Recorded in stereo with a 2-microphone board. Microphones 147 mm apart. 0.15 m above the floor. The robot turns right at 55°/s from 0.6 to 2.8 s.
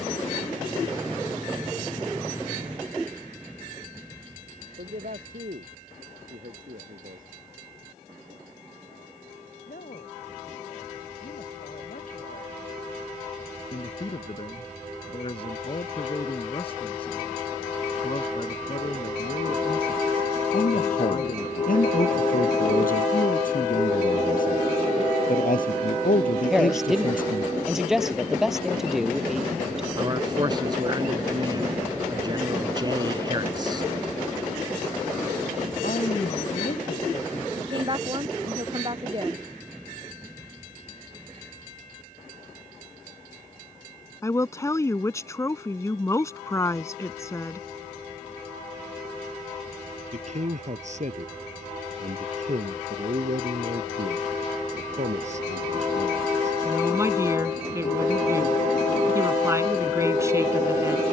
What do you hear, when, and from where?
4.8 s a man speaking: 70° right (ahead or behind)
9.7 s a man speaking: 70° left (ahead or behind)
13.7 s a man speaking: 40° left (ahead or behind)
20.5 s a man speaking: 70° left (ahead or behind)
26.5 s a man speaking: centre (ahead or behind)
30.0 s a man speaking: 30° right (ahead or behind)
35.8 s a woman speaking: 65° left (ahead or behind)
37.6 s a woman speaking: 35° right (ahead or behind)
44.2 s a woman speaking: 20° left (ahead or behind)
50.1 s a man speaking: 55° right (ahead or behind)
56.6 s a woman speaking: 20° right (ahead or behind)